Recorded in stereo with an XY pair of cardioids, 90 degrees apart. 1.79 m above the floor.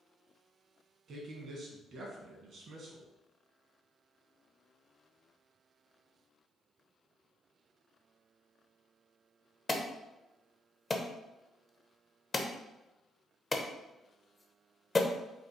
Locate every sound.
1.1 s a man speaking: 65° right, 1.7 m
9.7 s an alarm: 30° left, 0.7 m